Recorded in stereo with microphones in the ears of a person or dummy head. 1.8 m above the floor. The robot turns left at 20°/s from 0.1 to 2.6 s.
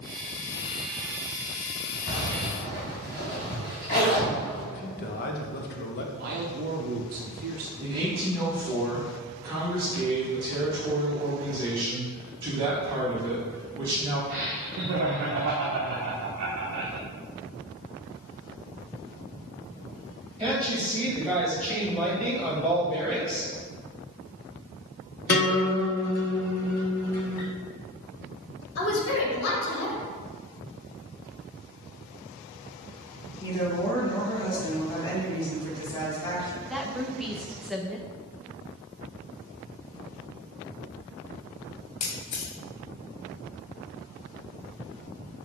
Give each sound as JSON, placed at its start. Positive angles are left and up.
{"t": 2.1, "sound": "a zipper", "side_deg": 30, "distance_m": 1.7}
{"t": 4.7, "sound": "a man speaking", "side_deg": 55, "distance_m": 0.7}
{"t": 6.1, "sound": "a man speaking", "side_deg": -45, "distance_m": 0.5}
{"t": 7.8, "sound": "a man speaking", "side_deg": -20, "distance_m": 1.2}
{"t": 14.3, "sound": "laughter", "side_deg": -60, "distance_m": 0.7}
{"t": 20.4, "sound": "a woman speaking", "side_deg": 5, "distance_m": 1.8}
{"t": 25.3, "sound": "a guitar", "side_deg": 55, "distance_m": 1.0}
{"t": 28.8, "sound": "a woman speaking", "side_deg": 70, "distance_m": 1.2}
{"t": 33.4, "sound": "a woman speaking", "side_deg": 20, "distance_m": 1.4}
{"t": 36.7, "sound": "a woman speaking", "side_deg": 0, "distance_m": 0.6}
{"t": 42.0, "sound": "a camera shutter", "side_deg": 40, "distance_m": 0.6}